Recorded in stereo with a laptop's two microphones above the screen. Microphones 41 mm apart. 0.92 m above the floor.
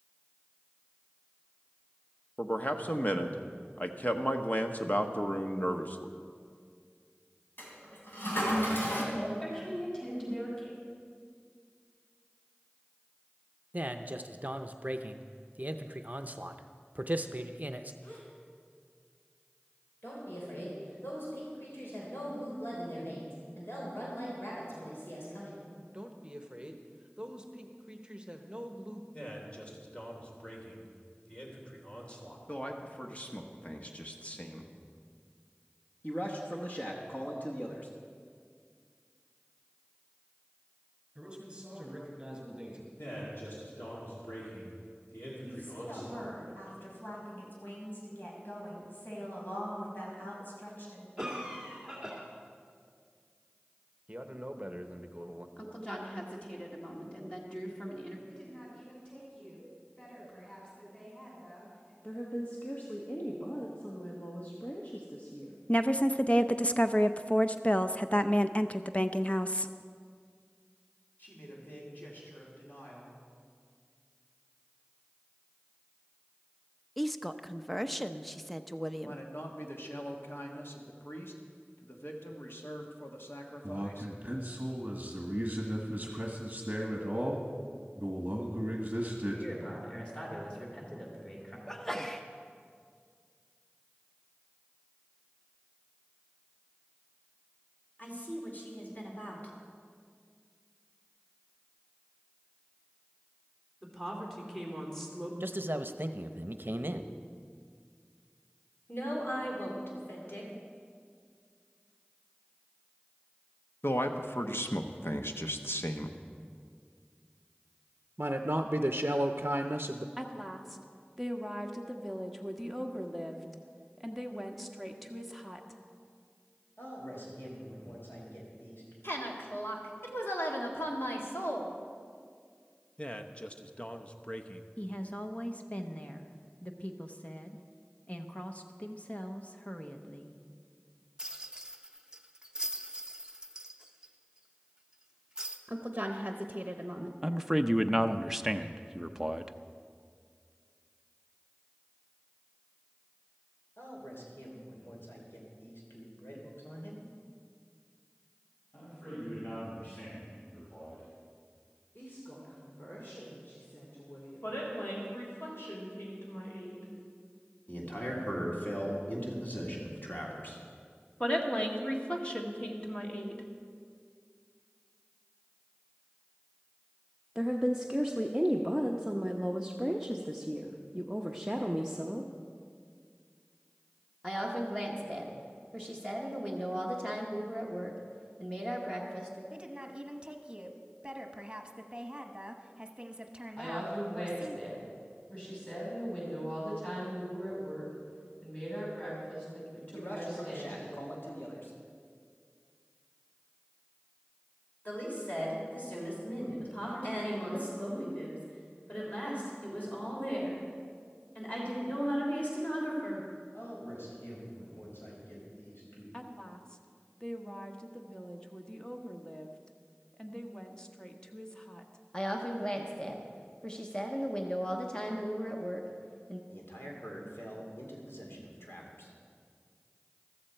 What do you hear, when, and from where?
2.4 s a man speaking: 40° left (ahead or behind), 1.0 m
7.6 s a toilet flushing: 60° left (ahead or behind), 2.5 m
9.1 s a woman speaking: 20° left (ahead or behind), 5 m
13.7 s a man speaking: 40° right (ahead or behind), 0.6 m
18.0 s a gasp: 45° left (ahead or behind), 3.5 m
20.0 s a woman speaking: 80° left, 3.5 m
25.9 s a woman speaking: 20° right (ahead or behind), 1.2 m
29.1 s a man speaking: 30° left (ahead or behind), 3 m
32.5 s a man speaking: 35° left (ahead or behind), 1.0 m
36.0 s a man speaking: 40° left (ahead or behind), 1.0 m
41.1 s a man speaking: 15° right (ahead or behind), 5.5 m
43.0 s a man speaking: 70° left (ahead or behind), 2.5 m
45.4 s a woman speaking: 55° left (ahead or behind), 5 m
51.2 s a cough: centre (ahead or behind), 2.5 m
54.1 s a man speaking: 30° right (ahead or behind), 1.0 m
55.6 s a woman speaking: 25° left (ahead or behind), 1.7 m
58.2 s a woman speaking: 30° left (ahead or behind), 6 m
62.0 s a woman speaking: 45° left (ahead or behind), 1.5 m
65.7 s a woman speaking: 35° left (ahead or behind), 0.5 m
71.2 s a man speaking: 50° left (ahead or behind), 3 m
77.0 s a woman speaking: 5° left (ahead or behind), 0.7 m
79.0 s a man speaking: 70° left (ahead or behind), 1.5 m
83.6 s a man speaking: 30° right (ahead or behind), 1.5 m
89.4 s a man speaking: 25° left (ahead or behind), 3 m
91.7 s a sneeze: 10° left (ahead or behind), 0.6 m
98.0 s a woman speaking: 45° left (ahead or behind), 2.5 m
103.8 s a woman speaking: 5° left (ahead or behind), 3.5 m
105.4 s a man speaking: 60° right (ahead or behind), 0.6 m
108.9 s a woman speaking: 75° left (ahead or behind), 3 m
113.8 s a man speaking: 75° left (ahead or behind), 0.8 m
118.2 s a man speaking: 60° right (ahead or behind), 0.6 m
120.2 s a woman speaking: centre (ahead or behind), 1.5 m
126.8 s a man speaking: 60° left (ahead or behind), 5.5 m
129.0 s a woman speaking: 75° left (ahead or behind), 1.9 m
133.0 s a man speaking: 30° left (ahead or behind), 0.9 m
134.8 s a woman speaking: 35° left (ahead or behind), 0.9 m
141.2 s a rattle: 15° right (ahead or behind), 0.9 m
145.7 s a woman speaking: 35° right (ahead or behind), 0.7 m
147.2 s a man speaking: 10° right (ahead or behind), 0.6 m
153.8 s a man speaking: 70° left (ahead or behind), 3.5 m
158.7 s a man speaking: 60° left (ahead or behind), 6 m
161.9 s a woman speaking: 70° left (ahead or behind), 2.5 m
164.4 s a woman speaking: 80° left, 4.5 m
167.7 s a man speaking: 45° left (ahead or behind), 2 m
171.2 s a woman speaking: 30° left (ahead or behind), 1.8 m
177.3 s a woman speaking: 10° right (ahead or behind), 0.9 m
184.2 s a woman speaking: 15° left (ahead or behind), 1.0 m
189.5 s a woman speaking: 25° right (ahead or behind), 1.0 m
193.6 s a woman speaking: 35° left (ahead or behind), 5.5 m
199.9 s a man speaking: 65° left (ahead or behind), 2 m
204.8 s a woman speaking: 45° left (ahead or behind), 3 m
206.6 s a woman speaking: 40° left (ahead or behind), 3.5 m
213.5 s a man speaking: 80° left, 5 m
216.1 s a woman speaking: 20° left (ahead or behind), 1.4 m
222.1 s a woman speaking: 20° left (ahead or behind), 0.9 m
226.5 s a man speaking: 80° left, 2.5 m